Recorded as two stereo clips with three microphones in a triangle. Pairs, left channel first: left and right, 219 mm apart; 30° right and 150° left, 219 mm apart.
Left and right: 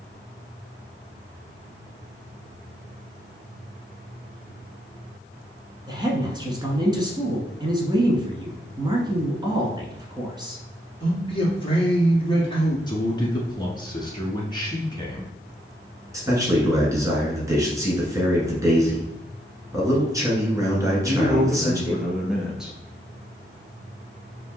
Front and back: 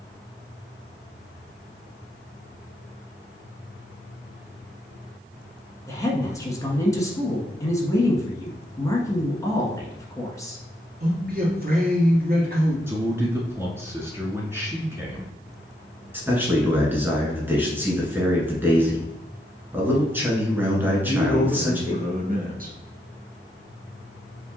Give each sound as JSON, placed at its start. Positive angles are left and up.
{"t": 5.9, "sound": "a woman speaking", "azimuth_deg": -75, "distance_m": 1.1}
{"t": 11.0, "sound": "a man speaking", "azimuth_deg": 145, "distance_m": 2.0}
{"t": 12.9, "sound": "a man speaking", "azimuth_deg": 95, "distance_m": 1.0}
{"t": 16.1, "sound": "a man speaking", "azimuth_deg": -140, "distance_m": 1.5}
{"t": 20.9, "sound": "a man speaking", "azimuth_deg": -175, "distance_m": 1.5}